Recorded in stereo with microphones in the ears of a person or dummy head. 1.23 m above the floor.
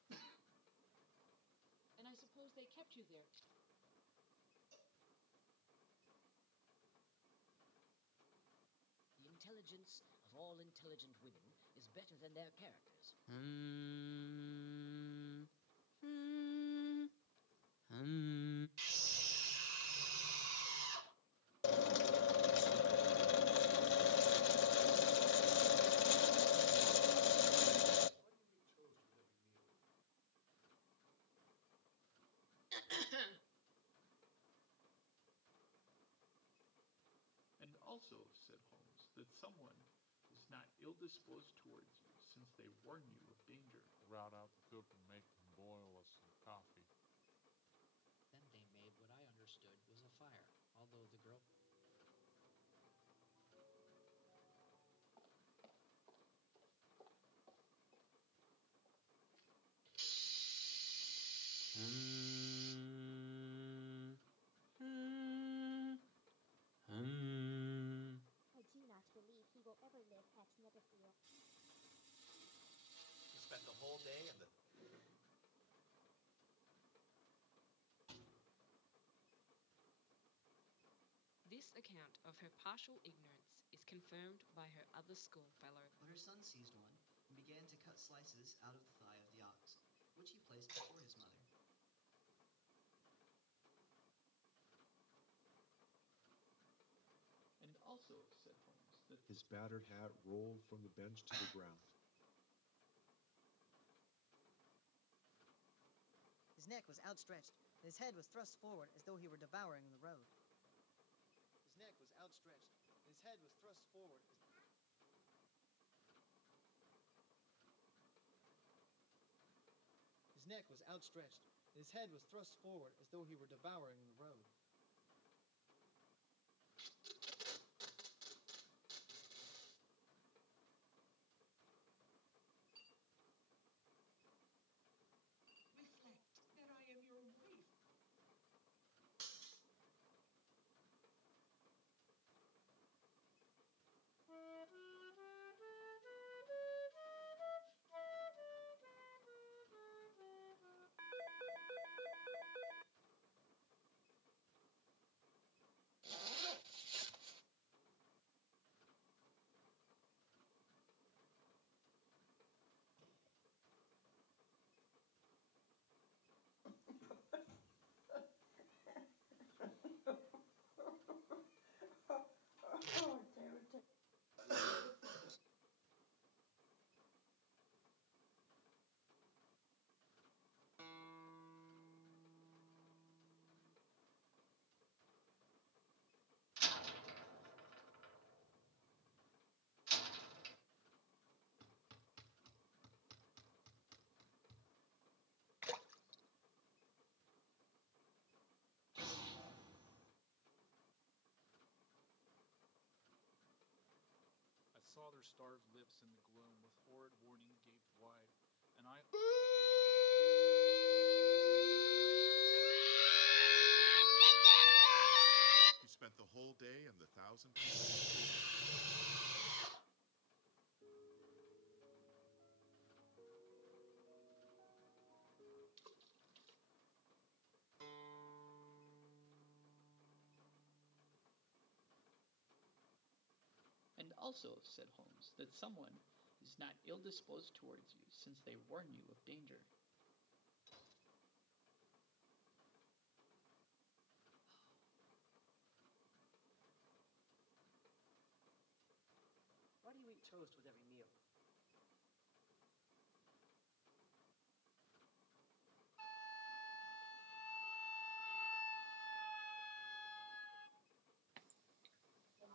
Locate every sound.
0.1 s a cough: 75° right (ahead or behind), 2 m
2.0 s a woman speaking: 25° right (ahead or behind), 2 m
3.3 s a camera shutter: 5° right (ahead or behind), 4 m
4.7 s a cowbell: 85° right, 8 m
9.2 s a man speaking: 20° left (ahead or behind), 0.8 m
13.3 s singing: 80° left, 0.5 m
18.8 s a scream: 85° right, 5.5 m
21.6 s a drill: 60° left (ahead or behind), 0.8 m
28.2 s a man speaking: 40° right (ahead or behind), 5.5 m
32.7 s throat clearing: 65° right (ahead or behind), 2 m
37.6 s a man speaking: 10° left (ahead or behind), 2 m
44.0 s a man speaking: 15° left (ahead or behind), 0.6 m
48.3 s a man speaking: 35° left (ahead or behind), 1.2 m
51.5 s a piano: 20° right (ahead or behind), 9 m
55.2 s footsteps: 20° right (ahead or behind), 6.5 m; by 59.5 s 40° right (ahead or behind), 5 m
59.9 s a hiss: 60° right (ahead or behind), 5 m
61.7 s singing: 35° right (ahead or behind), 1.9 m
68.5 s a woman speaking: 15° right (ahead or behind), 0.7 m
71.2 s sawing: 70° right (ahead or behind), 8 m
73.3 s a man speaking: 85° right, 3.5 m
74.6 s a drawer: 55° right (ahead or behind), 6.5 m
78.1 s a thud: 30° right (ahead or behind), 4 m
81.5 s a woman speaking: 55° left (ahead or behind), 0.8 m
86.0 s a man speaking: 50° right (ahead or behind), 4 m
90.7 s a splash: 70° right (ahead or behind), 8 m
97.6 s a man speaking: 25° right (ahead or behind), 2.5 m
99.3 s a man speaking: 40° left (ahead or behind), 1.0 m
101.3 s breathing: 65° right (ahead or behind), 1.3 m
106.6 s a man speaking: 55° left (ahead or behind), 0.5 m
111.7 s a man speaking: centre (ahead or behind), 1.6 m
114.5 s a child speaking: 55° right (ahead or behind), 9.5 m
120.3 s a man speaking: 30° right (ahead or behind), 1.1 m
126.8 s tape being pulled: 25° right (ahead or behind), 1.7 m
132.8 s a clink: 20° right (ahead or behind), 9.5 m
135.7 s a woman speaking: 55° right (ahead or behind), 6.5 m
139.2 s breaking glass: 85° right, 5 m
144.3 s a flute: centre (ahead or behind), 1.5 m
151.0 s a phone ringing: 15° right (ahead or behind), 0.7 m
156.0 s a zipper: 30° right (ahead or behind), 0.8 m
163.0 s a gunshot: 75° right (ahead or behind), 5 m
166.7 s laughter: 50° left (ahead or behind), 1.0 m
172.8 s tape being pulled: 75° right (ahead or behind), 2.5 m
174.4 s a cough: 60° right (ahead or behind), 0.7 m
180.8 s a guitar: 10° right (ahead or behind), 0.9 m
186.6 s a door slam: 85° right, 2.5 m
191.6 s hammering: 70° right (ahead or behind), 5 m
195.6 s a splash: 5° right (ahead or behind), 0.6 m
198.9 s an explosion: 20° right (ahead or behind), 0.9 m
204.7 s a man speaking: centre (ahead or behind), 0.9 m
209.1 s a scream: 45° left (ahead or behind), 1.2 m
215.8 s a man speaking: 65° right (ahead or behind), 0.6 m
217.6 s a scream: 15° right (ahead or behind), 5 m
220.8 s a piano: 65° right (ahead or behind), 3.5 m
225.8 s a splash: 35° right (ahead or behind), 2.5 m
227.8 s a guitar: 55° right (ahead or behind), 2.5 m
234.0 s a man speaking: 25° right (ahead or behind), 1.3 m
240.7 s a gunshot: 15° right (ahead or behind), 3.5 m
244.5 s whispering: 85° right, 3.5 m
249.8 s a man speaking: 15° right (ahead or behind), 2.5 m
256.0 s a flute: 5° left (ahead or behind), 2.5 m
261.4 s a running tap: 35° right (ahead or behind), 0.5 m